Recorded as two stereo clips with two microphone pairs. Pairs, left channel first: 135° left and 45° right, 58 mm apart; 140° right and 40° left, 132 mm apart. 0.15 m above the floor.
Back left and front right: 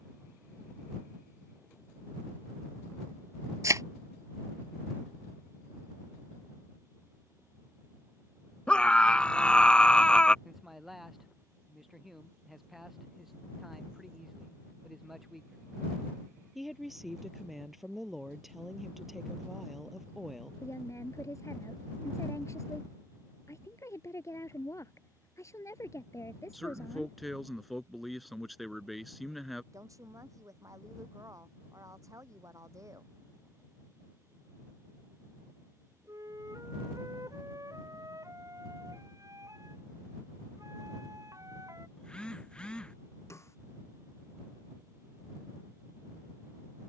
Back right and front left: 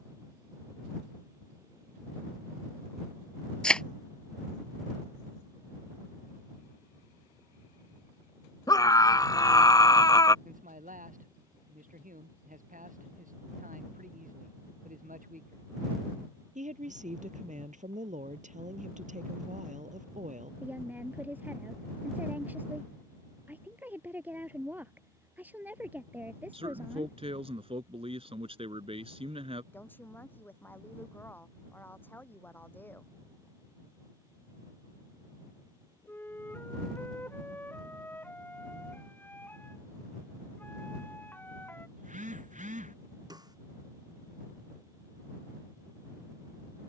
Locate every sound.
3.6 s a thud: 55° right
8.7 s a scream: 175° right
10.4 s a man speaking: 40° left
16.6 s a woman speaking: 40° left
20.6 s a woman speaking: 115° left
26.5 s a man speaking: 45° left
29.7 s a woman speaking: 65° right
36.1 s a flute: 65° right
42.0 s a phone buzzing: 60° left
43.3 s a snare drum: 100° left